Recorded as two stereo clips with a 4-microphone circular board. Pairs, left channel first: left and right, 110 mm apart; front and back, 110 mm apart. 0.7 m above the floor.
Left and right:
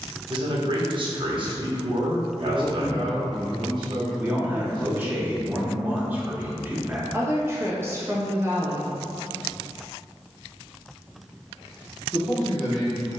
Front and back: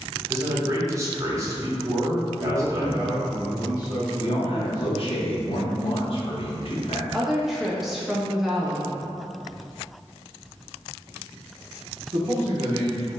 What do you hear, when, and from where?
0.3 s a man speaking: 125° right, 0.9 m
2.4 s a man speaking: 50° right, 1.4 m
4.2 s a man speaking: 20° right, 0.9 m
7.1 s a woman speaking: 95° right, 0.7 m
12.1 s a man speaking: 170° left, 1.4 m